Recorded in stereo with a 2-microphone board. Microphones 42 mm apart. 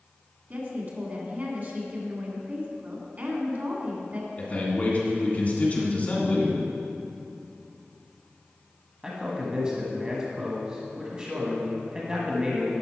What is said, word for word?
Betsy had told Aunt Hannah she had given away the crazy quilt and the dolly that and waved through the constituent assembly. I felt convinced that the man's clothes, which were showing me, had not been made in the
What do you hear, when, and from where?
0.5 s a woman speaking: 40° right (ahead or behind), 1.8 m
4.4 s a man speaking: 30° left (ahead or behind), 2 m
9.0 s a man speaking: 20° right (ahead or behind), 1.3 m